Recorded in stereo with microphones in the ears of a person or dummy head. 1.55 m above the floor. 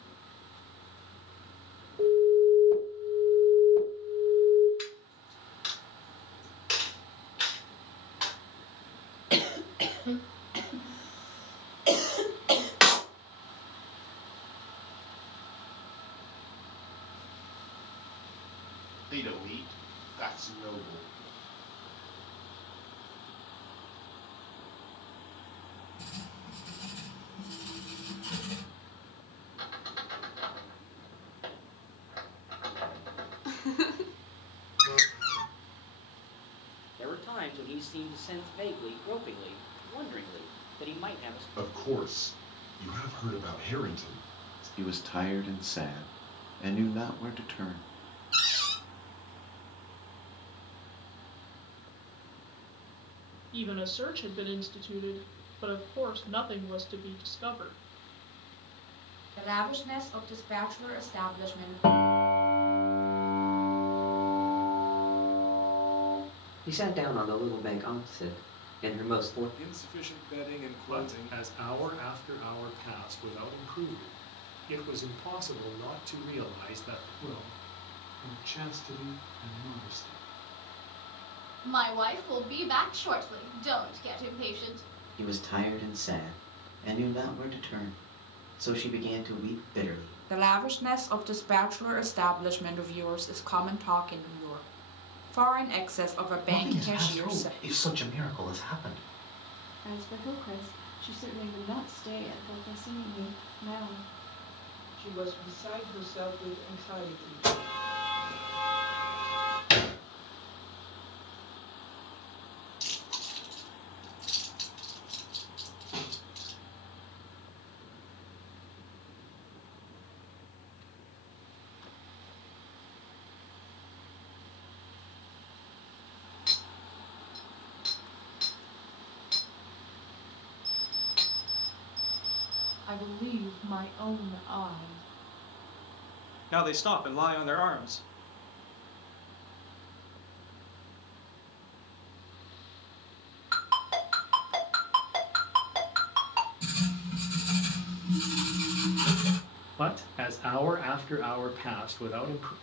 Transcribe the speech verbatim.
They don't eat. That's noble. There were times when he seemed to sense vaguely, gropingly, wonderingly, that he might have a... Of course. You have heard about Harrington. He was tired and sad, and knew not where to turn. Even a search had been instituted, but of course nothing was to be discovered. The lavishness of this bachelor establishment... He sat down on the little bank opposite, in her most... Insufficient bedding and clothing. But as hour after hour passed without improvement, it was impossible not to realize that... Well, of chastity and modesty. My wife will be back shortly. Don't get impatient. He was tired and sad, and knew not where to turn, so she began to weep bitterly. The lavishness of this bachelor establishment of yours is common talk in New York. Far in excess of a bank cashier's... If such a miracle has happened. As for Hillcrest, she certainly would not stay at Valcassini now. She was beside herself with anxiety. I believe my own eye. Now they stop and lie on their arms. But as hour after hour passed without improvement,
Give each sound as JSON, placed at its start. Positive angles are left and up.
{"t": 2.0, "sound": "an alarm", "side_deg": -20, "distance_m": 1.7}
{"t": 4.8, "sound": "a dropped coin", "side_deg": -5, "distance_m": 1.7}
{"t": 9.3, "sound": "a cough", "side_deg": -40, "distance_m": 1.2}
{"t": 12.8, "sound": "a clap", "side_deg": 0, "distance_m": 0.6}
{"t": 19.1, "sound": "a man speaking", "side_deg": -20, "distance_m": 1.2}
{"t": 26.0, "sound": "writing", "side_deg": 35, "distance_m": 1.1}
{"t": 29.6, "sound": "a squeak", "side_deg": -20, "distance_m": 0.9}
{"t": 33.5, "sound": "a giggle", "side_deg": 75, "distance_m": 0.5}
{"t": 34.8, "sound": "a bird", "side_deg": 45, "distance_m": 0.7}
{"t": 37.0, "sound": "a man speaking", "side_deg": 35, "distance_m": 0.6}
{"t": 41.6, "sound": "a man speaking", "side_deg": -20, "distance_m": 1.5}
{"t": 44.8, "sound": "a man speaking", "side_deg": 0, "distance_m": 0.5}
{"t": 48.3, "sound": "a cupboard door", "side_deg": -30, "distance_m": 1.4}
{"t": 53.5, "sound": "a woman speaking", "side_deg": -25, "distance_m": 0.6}
{"t": 59.4, "sound": "a woman speaking", "side_deg": -50, "distance_m": 1.3}
{"t": 61.8, "sound": "a piano", "side_deg": 35, "distance_m": 1.1}
{"t": 66.7, "sound": "a man speaking", "side_deg": 5, "distance_m": 1.1}
{"t": 69.6, "sound": "a man speaking", "side_deg": 55, "distance_m": 0.6}
{"t": 70.9, "sound": "a man speaking", "side_deg": -75, "distance_m": 0.8}
{"t": 77.2, "sound": "a man speaking", "side_deg": -15, "distance_m": 1.5}
{"t": 81.6, "sound": "a woman speaking", "side_deg": -70, "distance_m": 1.0}
{"t": 85.2, "sound": "a man speaking", "side_deg": -45, "distance_m": 1.3}
{"t": 90.3, "sound": "a woman speaking", "side_deg": -85, "distance_m": 0.7}
{"t": 96.5, "sound": "a man speaking", "side_deg": 0, "distance_m": 0.7}
{"t": 99.8, "sound": "a woman speaking", "side_deg": 20, "distance_m": 0.7}
{"t": 105.0, "sound": "a woman speaking", "side_deg": -20, "distance_m": 1.6}
{"t": 107.4, "sound": "an alarm", "side_deg": -10, "distance_m": 1.8}
{"t": 109.7, "sound": "a thud", "side_deg": 30, "distance_m": 1.2}
{"t": 112.8, "sound": "chewing", "side_deg": 5, "distance_m": 1.1}
{"t": 115.9, "sound": "a snare drum", "side_deg": -30, "distance_m": 1.3}
{"t": 126.5, "sound": "a clink", "side_deg": -5, "distance_m": 1.1}
{"t": 130.6, "sound": "an alarm clock", "side_deg": -35, "distance_m": 1.3}
{"t": 132.9, "sound": "a woman speaking", "side_deg": -20, "distance_m": 0.7}
{"t": 136.5, "sound": "a man speaking", "side_deg": 65, "distance_m": 0.5}
{"t": 143.5, "sound": "a ringtone", "side_deg": -15, "distance_m": 0.9}
{"t": 146.6, "sound": "writing", "side_deg": -25, "distance_m": 1.3}
{"t": 149.8, "sound": "a man speaking", "side_deg": -10, "distance_m": 0.6}